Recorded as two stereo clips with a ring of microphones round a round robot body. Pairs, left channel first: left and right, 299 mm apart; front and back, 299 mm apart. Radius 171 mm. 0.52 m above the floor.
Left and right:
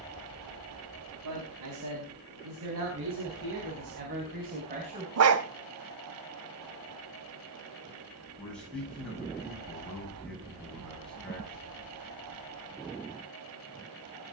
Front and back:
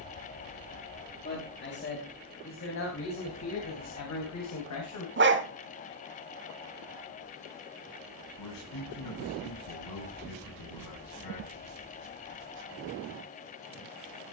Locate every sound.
1.2 s a man speaking: 55° right, 4.5 m; by 5.1 s 20° right, 4 m
5.2 s a dog barking: 130° right, 1.7 m
8.4 s a man speaking: 5° left, 5.5 m